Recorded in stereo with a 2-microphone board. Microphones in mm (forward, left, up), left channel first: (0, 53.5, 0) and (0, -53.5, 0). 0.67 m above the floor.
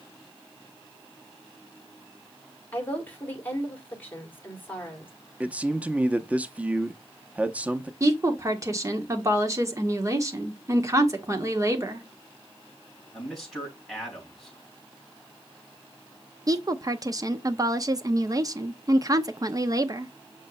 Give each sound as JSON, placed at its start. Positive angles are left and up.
{"t": 2.7, "sound": "a woman speaking", "side_deg": 15, "distance_m": 2.5}
{"t": 5.4, "sound": "a man speaking", "side_deg": -15, "distance_m": 0.7}
{"t": 8.0, "sound": "a woman speaking", "side_deg": -30, "distance_m": 1.4}
{"t": 13.1, "sound": "a man speaking", "side_deg": 0, "distance_m": 4.0}
{"t": 16.5, "sound": "a woman speaking", "side_deg": -35, "distance_m": 0.7}